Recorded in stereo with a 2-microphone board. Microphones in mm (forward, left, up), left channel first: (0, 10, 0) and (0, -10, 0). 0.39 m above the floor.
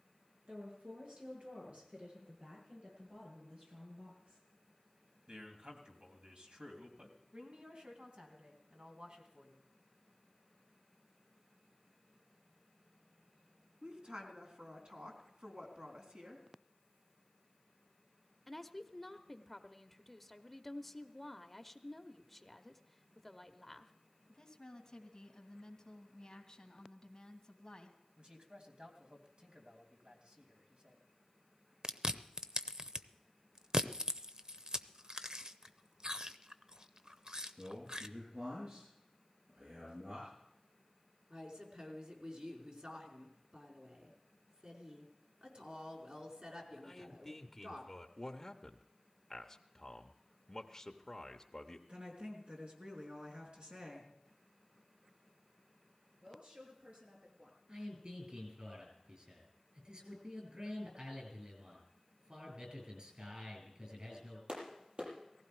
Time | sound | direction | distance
0.5 | a woman speaking | 80° right | 7 m
5.3 | a man speaking | 55° right (ahead or behind) | 3 m
7.3 | a woman speaking | 70° right (ahead or behind) | 3.5 m
13.8 | a woman speaking | 60° right (ahead or behind) | 3.5 m
18.5 | a woman speaking | 10° left (ahead or behind) | 1.0 m
24.3 | a woman speaking | 20° left (ahead or behind) | 2.5 m
28.2 | a man speaking | 55° right (ahead or behind) | 3 m
31.8 | chewing | 40° right (ahead or behind) | 0.6 m
37.6 | a man speaking | 75° right (ahead or behind) | 7 m
41.3 | a woman speaking | 50° right (ahead or behind) | 4.5 m
46.8 | a man speaking | 10° left (ahead or behind) | 1.2 m
48.2 | a man speaking | 20° left (ahead or behind) | 0.9 m
51.9 | a woman speaking | 70° right (ahead or behind) | 5 m
56.2 | a woman speaking | 70° right (ahead or behind) | 7.5 m
57.7 | a man speaking | 40° right (ahead or behind) | 7 m
64.5 | a clap | 70° right (ahead or behind) | 7.5 m